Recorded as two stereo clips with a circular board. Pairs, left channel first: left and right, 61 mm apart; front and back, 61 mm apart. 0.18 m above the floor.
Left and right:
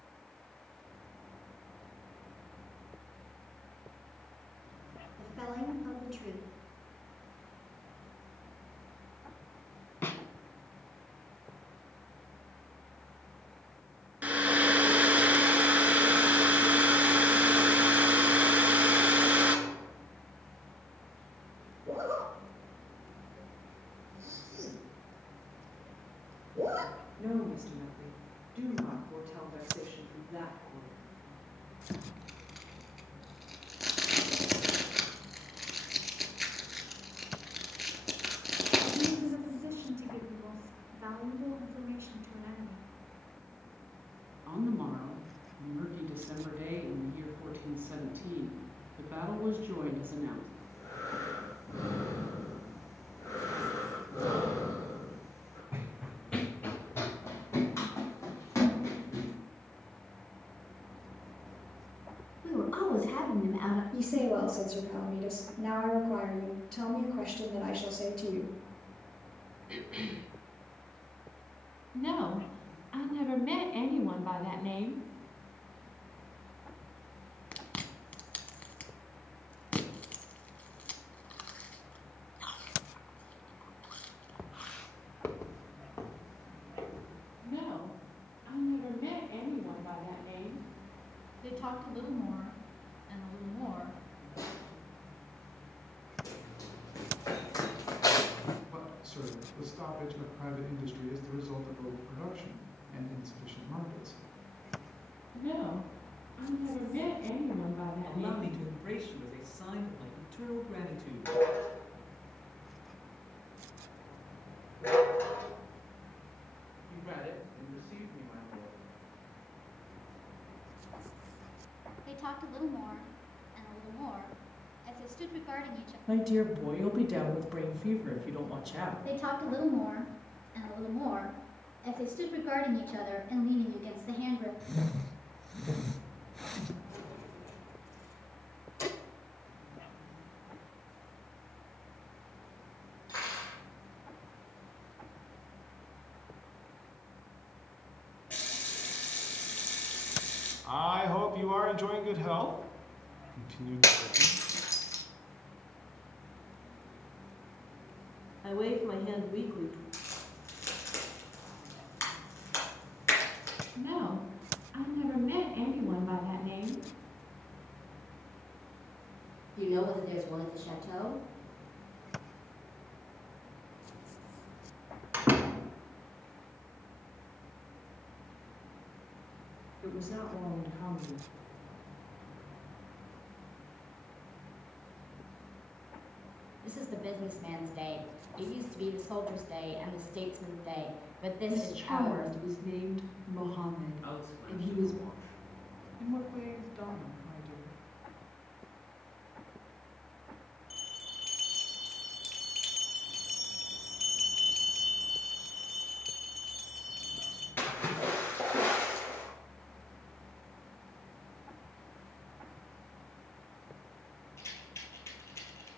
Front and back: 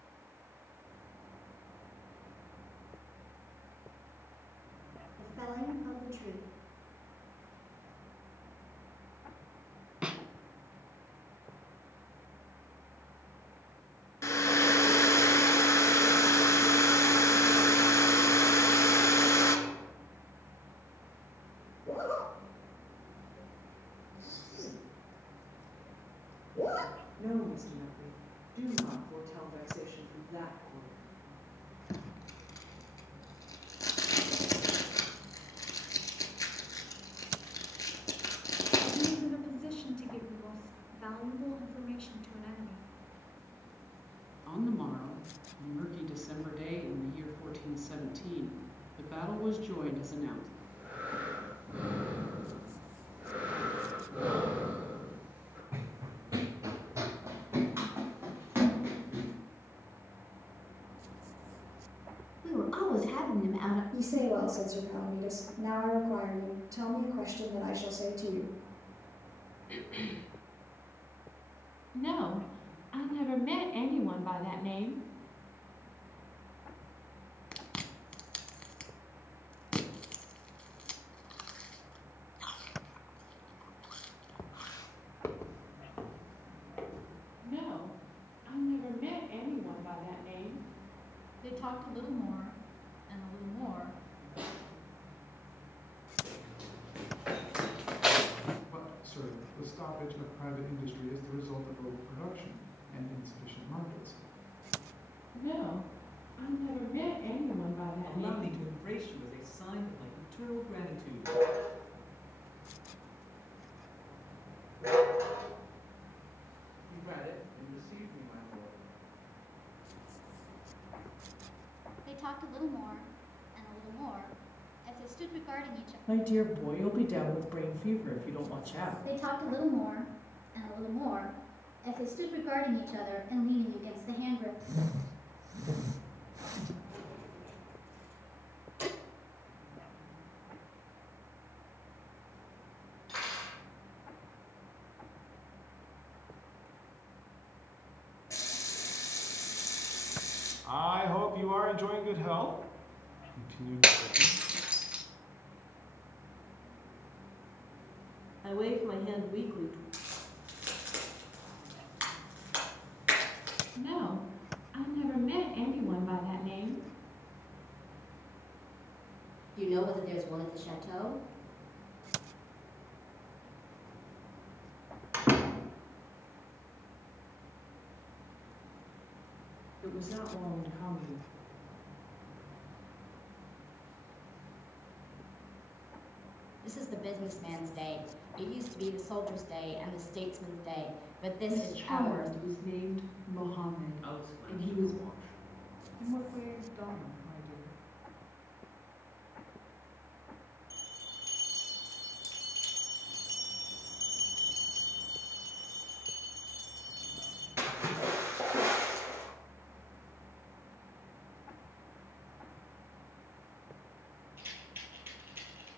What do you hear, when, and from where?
5.2 s a woman speaking: 175° right, 1.9 m
10.0 s a snare drum: 115° left, 0.5 m
14.2 s a hair dryer: 30° right, 0.8 m
21.9 s a zipper: 50° right, 1.3 m
27.2 s a woman speaking: 165° right, 2.5 m
31.9 s tape being pulled: straight ahead, 1.0 m
38.8 s a woman speaking: 70° right, 1.6 m
44.5 s a woman speaking: 95° right, 1.6 m
50.6 s breathing: 115° left, 1.7 m
55.7 s running footsteps: 135° right, 0.7 m; by 59.3 s 125° left, 4.5 m
62.4 s a woman speaking: 65° left, 1.4 m
63.9 s a woman speaking: 170° left, 4 m
69.7 s a cough: 35° right, 1.1 m
71.9 s a woman speaking: 40° left, 1.3 m
77.5 s chewing: 55° left, 0.6 m
84.4 s footsteps: 15° right, 0.7 m; by 87.1 s 70° left, 2.5 m
87.4 s a woman speaking: 120° left, 3.5 m
91.4 s a woman speaking: 50° left, 1.1 m
94.4 s a snare drum: 110° left, 1.5 m
96.2 s running footsteps: 110° left, 3.5 m; by 98.6 s 80° left, 0.6 m
98.7 s a man speaking: 25° right, 1.9 m
105.3 s a woman speaking: 40° left, 2.5 m
108.0 s a man speaking: 50° left, 1.6 m
111.2 s dishes clattering: 140° left, 2.0 m
116.9 s a woman speaking: 150° left, 3.5 m
122.1 s a woman speaking: 125° left, 1.1 m
126.1 s a woman speaking: 10° left, 1.4 m
129.1 s a woman speaking: 140° left, 2.5 m
134.6 s a whoosh: 175° left, 0.6 m
136.9 s keys jangling: 125° left, 4.5 m
143.1 s cutlery clinking: 80° left, 3.5 m
148.3 s a running tap: 35° left, 1.8 m
150.6 s a man speaking: 165° right, 1.1 m
153.8 s breaking glass: 110° left, 0.7 m
158.4 s a woman speaking: 130° left, 1.0 m
159.9 s a crack: 120° left, 3 m
163.8 s a woman speaking: 125° right, 2.5 m
169.6 s a woman speaking: 85° left, 3.5 m
175.1 s a door slam: 135° right, 1.6 m
179.8 s a woman speaking: 55° left, 2.5 m
186.6 s a woman speaking: 90° right, 1.2 m
191.5 s a woman speaking: 25° right, 1.5 m
194.0 s a man speaking: 60° left, 2 m
196.0 s a woman speaking: 165° left, 1.6 m
200.7 s a bell: straight ahead, 1.3 m
207.6 s a splash: 140° left, 2.5 m
214.4 s a rattle: 130° left, 1.6 m